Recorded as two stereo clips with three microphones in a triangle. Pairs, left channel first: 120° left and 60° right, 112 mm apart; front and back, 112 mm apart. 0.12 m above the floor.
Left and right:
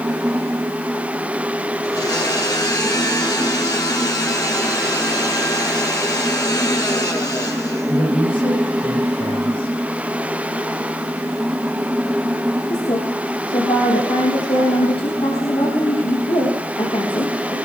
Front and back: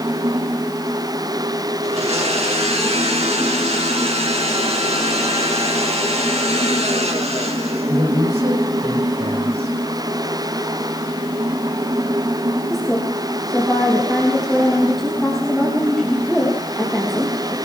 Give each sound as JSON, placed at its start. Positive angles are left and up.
{"t": 1.8, "sound": "a blender", "azimuth_deg": 175, "distance_m": 3.0}
{"t": 7.9, "sound": "a woman speaking", "azimuth_deg": 155, "distance_m": 9.0}
{"t": 12.7, "sound": "a woman speaking", "azimuth_deg": 90, "distance_m": 4.5}